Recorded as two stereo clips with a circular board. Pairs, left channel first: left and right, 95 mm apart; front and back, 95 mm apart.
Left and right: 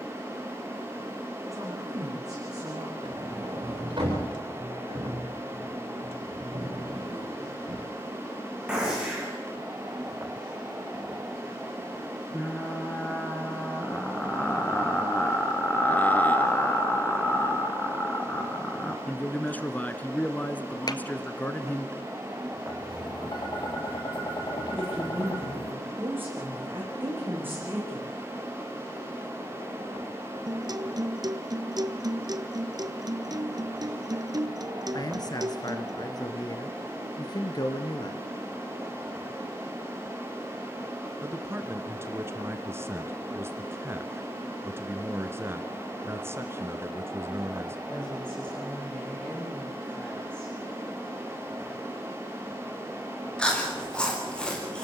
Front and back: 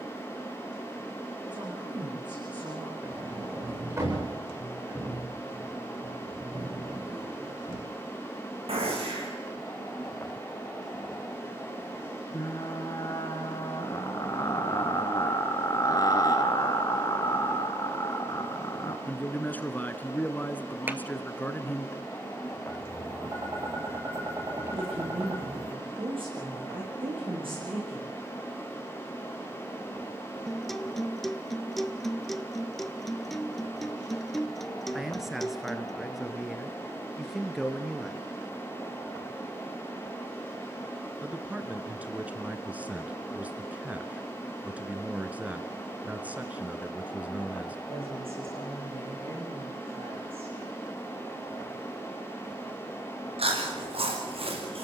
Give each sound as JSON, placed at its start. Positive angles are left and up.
{"t": 1.5, "sound": "a woman speaking", "azimuth_deg": -145, "distance_m": 9.5}
{"t": 3.0, "sound": "a sliding door", "azimuth_deg": -120, "distance_m": 9.5}
{"t": 8.7, "sound": "a gunshot", "azimuth_deg": -170, "distance_m": 5.5}
{"t": 12.3, "sound": "frying", "azimuth_deg": 25, "distance_m": 2.0}
{"t": 19.1, "sound": "a man speaking", "azimuth_deg": 40, "distance_m": 1.2}
{"t": 20.9, "sound": "a clap", "azimuth_deg": 115, "distance_m": 1.3}
{"t": 22.7, "sound": "tapping", "azimuth_deg": 120, "distance_m": 3.5}
{"t": 24.7, "sound": "a woman speaking", "azimuth_deg": -160, "distance_m": 7.5}
{"t": 30.5, "sound": "a guitar", "azimuth_deg": -85, "distance_m": 0.8}
{"t": 34.9, "sound": "a man speaking", "azimuth_deg": 90, "distance_m": 1.7}
{"t": 41.2, "sound": "a man speaking", "azimuth_deg": -120, "distance_m": 1.7}
{"t": 47.9, "sound": "a woman speaking", "azimuth_deg": 170, "distance_m": 8.5}
{"t": 53.4, "sound": "chewing", "azimuth_deg": 170, "distance_m": 5.0}